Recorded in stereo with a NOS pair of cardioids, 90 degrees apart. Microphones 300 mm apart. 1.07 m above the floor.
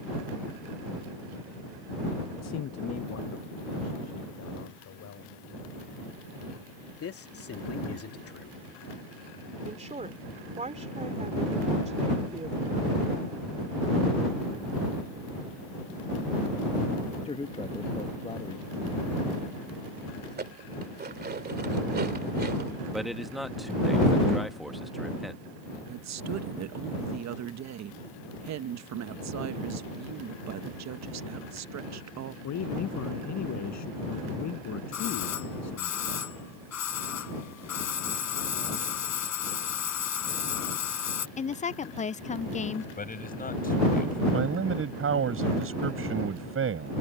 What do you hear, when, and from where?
2.4 s a man speaking: 65° left; by 5.7 s 55° left
7.0 s a man speaking: 50° left
9.7 s a woman speaking: 25° right
17.2 s a man speaking: 20° left
20.3 s dishes clattering: 35° right
22.9 s a man speaking: straight ahead
25.9 s a woman speaking: 65° right
32.4 s a man speaking: 65° left
34.9 s a doorbell: 65° left
41.4 s a woman speaking: 25° left
43.0 s a man speaking: 30° left
44.3 s a man speaking: 50° right